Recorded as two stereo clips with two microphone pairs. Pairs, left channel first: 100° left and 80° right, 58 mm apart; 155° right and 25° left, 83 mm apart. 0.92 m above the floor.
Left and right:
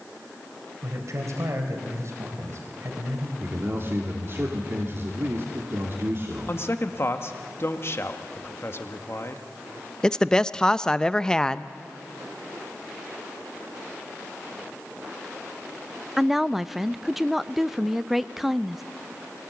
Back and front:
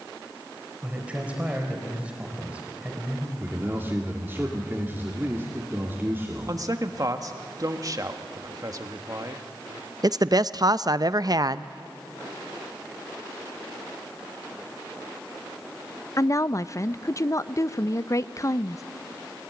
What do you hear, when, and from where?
0.8 s a man speaking: 50° right, 4 m
3.4 s a man speaking: 40° right, 3 m
6.5 s a man speaking: 60° left, 1.6 m
10.0 s a man speaking: 25° left, 0.6 m
16.2 s a woman speaking: 170° right, 0.5 m